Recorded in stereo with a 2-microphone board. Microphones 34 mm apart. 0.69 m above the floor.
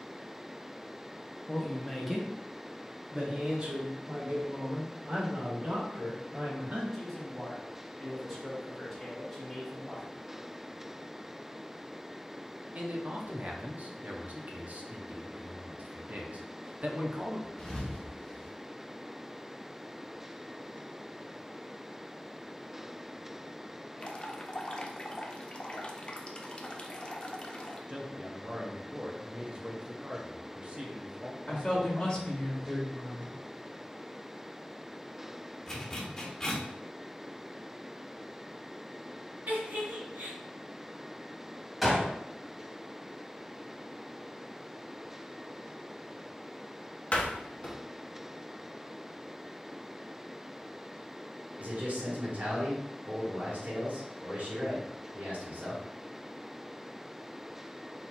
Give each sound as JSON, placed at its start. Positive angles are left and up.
{"t": 1.5, "sound": "a man speaking", "side_deg": 20, "distance_m": 0.8}
{"t": 6.9, "sound": "a man speaking", "side_deg": 5, "distance_m": 1.9}
{"t": 12.8, "sound": "a man speaking", "side_deg": -45, "distance_m": 0.8}
{"t": 17.6, "sound": "a thud", "side_deg": 20, "distance_m": 1.4}
{"t": 24.0, "sound": "dripping", "side_deg": 30, "distance_m": 0.6}
{"t": 27.9, "sound": "a man speaking", "side_deg": -30, "distance_m": 0.8}
{"t": 31.5, "sound": "a woman speaking", "side_deg": 25, "distance_m": 1.9}
{"t": 35.7, "sound": "a zipper", "side_deg": 15, "distance_m": 1.5}
{"t": 39.5, "sound": "a giggle", "side_deg": -85, "distance_m": 2.5}
{"t": 41.8, "sound": "a gunshot", "side_deg": -5, "distance_m": 1.3}
{"t": 47.1, "sound": "a door slam", "side_deg": 35, "distance_m": 0.8}
{"t": 51.6, "sound": "a man speaking", "side_deg": -50, "distance_m": 1.8}